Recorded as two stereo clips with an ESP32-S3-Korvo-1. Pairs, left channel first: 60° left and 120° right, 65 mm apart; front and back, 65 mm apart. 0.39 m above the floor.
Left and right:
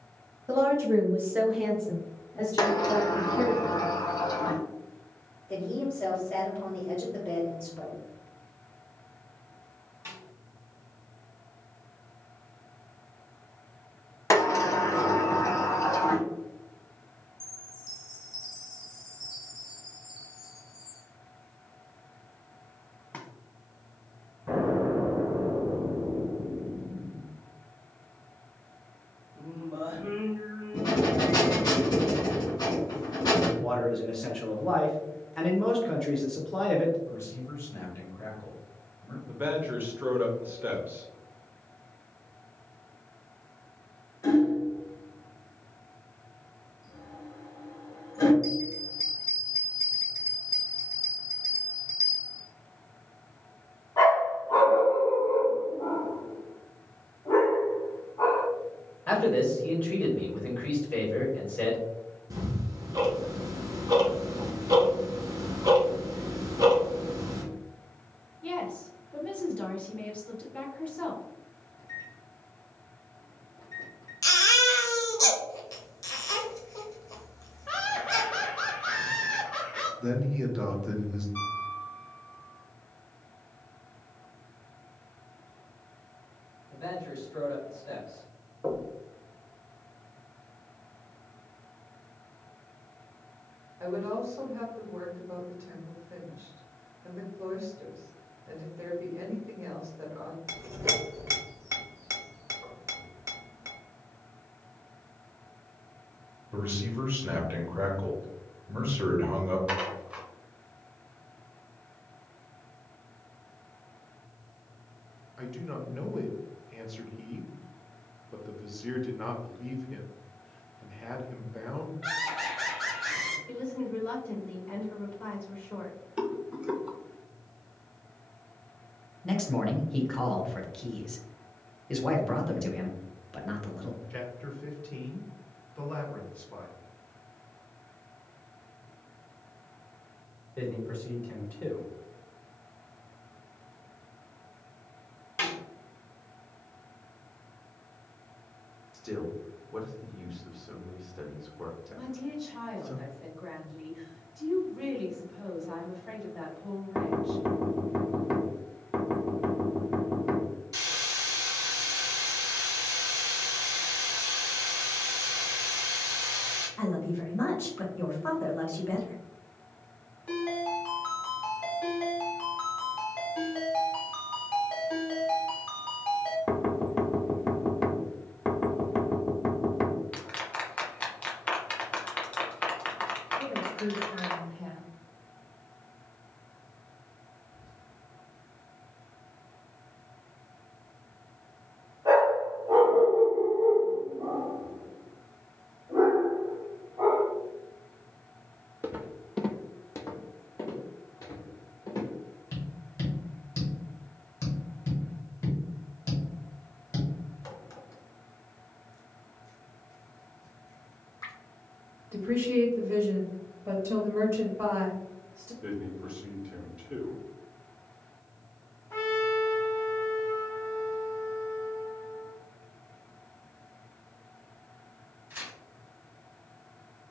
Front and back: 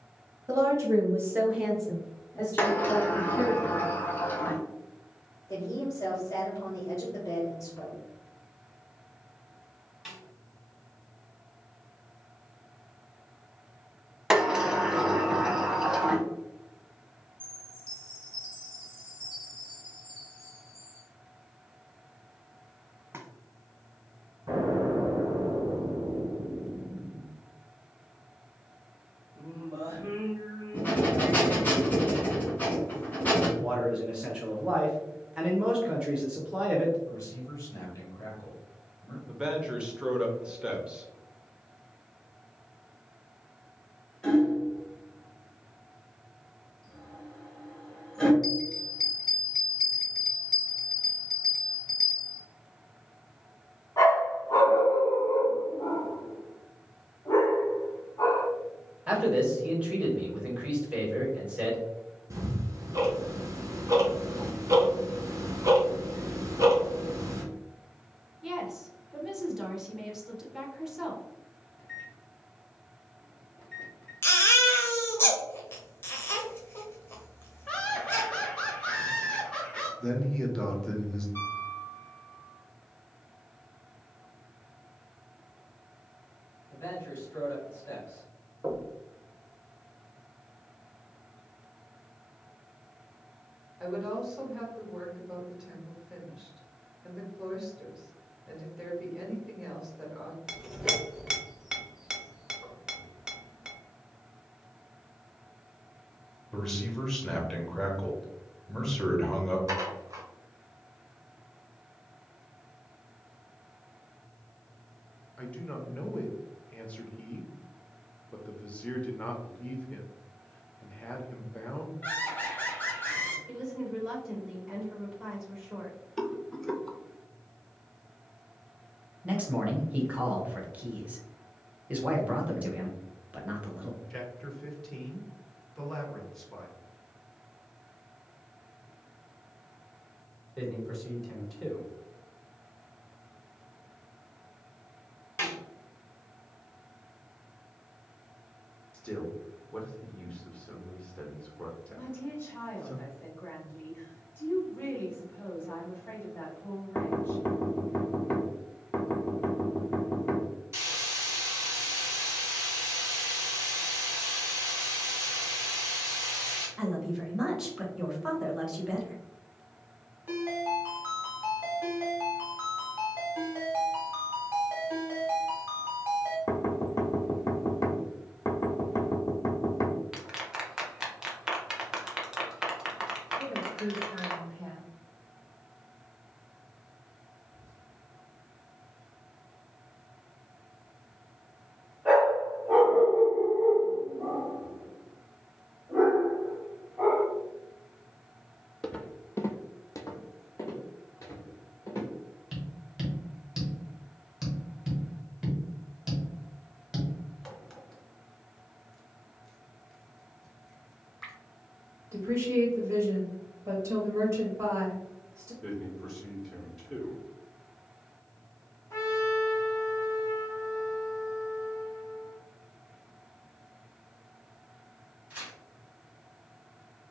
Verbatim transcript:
The large room was so handsome as to require comparatively little light. Then he himself sat upon the edge of the bed and spoke. Water is an essential of life, and in most countries the supply of it... The receiver snapped and crackled. The badger strode up the steps. After this, he entreated me with increased favor and said, "Yes, but Missus Darcy may have slipped it back herself." Then he adopted his... The badger strode up the steps. I would also have the work about the temple finished, and the cloisters, and if there be anything else that ought... The receiver snapped and crackled. Mercer had hung up. "I do not know it," answered he. But the vizier did not believe him, and had him bound. He listened reluctantly, and her replies were short. Next morning he called for the keys. His wife brought them to him, but not the little... Chapter fifteen, The Labyrinth Spider. Disney perceived him too. Still, what is the use of so many studies worked out? My dear child, so I said grandly, do you really suppose I am afraid of that poor wretch? I love you very much, but your father loves you better. What a good fountain pen. Depreciate the vision, but till the merchant buy. Disney perceived him too.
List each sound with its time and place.
0.5 s a woman speaking: 150° right, 1.7 m; by 3.6 s 35° left, 2.5 m
2.6 s a sliding door: 60° left, 0.8 m
5.5 s a woman speaking: 25° left, 1.4 m
10.1 s a snare drum: 95° right, 1.8 m
14.3 s a sliding door: 100° left, 0.6 m
17.4 s a chime: 70° left, 1.4 m
23.1 s a splash: 130° left, 0.7 m
24.5 s an explosion: 170° right, 1.8 m
29.4 s singing: 160° right, 1.5 m
30.7 s breathing: 65° left, 1.4 m
33.6 s a man speaking: 125° left, 0.8 m
37.1 s a man speaking: 30° left, 1.7 m
39.3 s a man speaking: 120° right, 0.9 m
44.2 s hammering: 75° left, 1.1 m
48.4 s a bell: 90° right, 1.4 m
54.0 s a dog barking: 35° left, 1.1 m
59.1 s a man speaking: 115° left, 1.7 m
62.3 s ticking: 145° right, 1.1 m
68.4 s a woman speaking: 105° left, 1.0 m
71.8 s a microwave: 70° left, 1.4 m
74.2 s a baby crying: 45° left, 0.8 m
77.7 s laughter: 40° left, 1.1 m
80.0 s a man speaking: 60° right, 0.9 m
81.3 s a piano: 20° left, 2.0 m
86.7 s a man speaking: 55° left, 2.0 m
88.6 s knocking: 160° right, 0.9 m
93.8 s a woman speaking: 105° right, 1.5 m
100.5 s a clink: 105° right, 0.7 m
106.5 s a man speaking: 85° right, 1.2 m
109.7 s dishes clattering: 170° left, 1.0 m
115.4 s a man speaking: 30° right, 0.8 m
122.0 s laughter: 25° right, 1.4 m
123.5 s a woman speaking: 95° left, 1.9 m
126.2 s a rattle: 80° right, 0.6 m
129.2 s a man speaking: 130° left, 1.0 m
134.1 s a man speaking: 75° left, 1.1 m
140.6 s a man speaking: 85° left, 1.3 m
145.4 s a snare drum: 35° left, 1.6 m
148.9 s a man speaking: 40° right, 1.1 m
151.9 s a woman speaking: 30° right, 1.5 m
156.9 s knocking: 55° right, 0.8 m
160.7 s frying: 135° right, 2 m
166.8 s a woman speaking: 100° left, 1.3 m
170.3 s a ringtone: 125° left, 1.3 m
176.5 s knocking: 20° right, 0.7 m
180.1 s a clap: 110° left, 0.9 m
183.4 s a woman speaking: 125° left, 1.3 m
187.5 s whispering: 175° left, 2.0 m
192.1 s a dog barking: 110° right, 2 m
198.8 s footsteps: 80° right, 0.6 m; by 202.1 s 45° left, 2 m
202.5 s tapping: 95° left, 1.9 m
207.4 s a crack: 85° left, 1.0 m
212.1 s a woman speaking: 155° right, 1.7 m
215.6 s a man speaking: 90° right, 1.2 m
218.9 s a trumpet: 30° left, 2.0 m
225.3 s tearing paper: 135° right, 1.6 m